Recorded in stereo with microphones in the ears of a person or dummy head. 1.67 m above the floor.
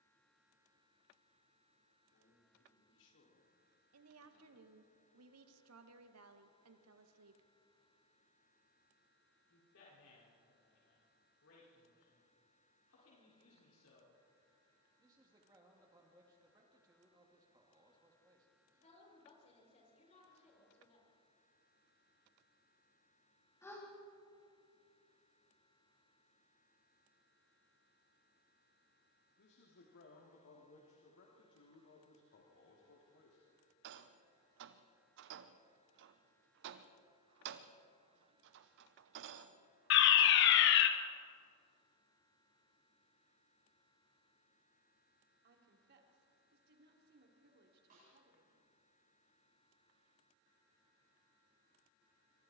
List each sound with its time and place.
2.1 s a man speaking: 70° left (ahead or behind), 6 m
3.9 s a woman speaking: 75° right (ahead or behind), 1.9 m
9.5 s a man speaking: 80° left, 6 m
15.0 s a man speaking: 10° right (ahead or behind), 3 m
18.7 s a woman speaking: 40° left (ahead or behind), 7.5 m
23.6 s a gasp: 5° left (ahead or behind), 3.5 m
29.4 s a man speaking: 60° left (ahead or behind), 3 m
33.8 s a rattle: 60° right (ahead or behind), 0.8 m
39.9 s a fire alarm: 60° left (ahead or behind), 1.5 m
45.4 s a woman speaking: 45° right (ahead or behind), 3.5 m
47.9 s a snare drum: 55° right (ahead or behind), 9.5 m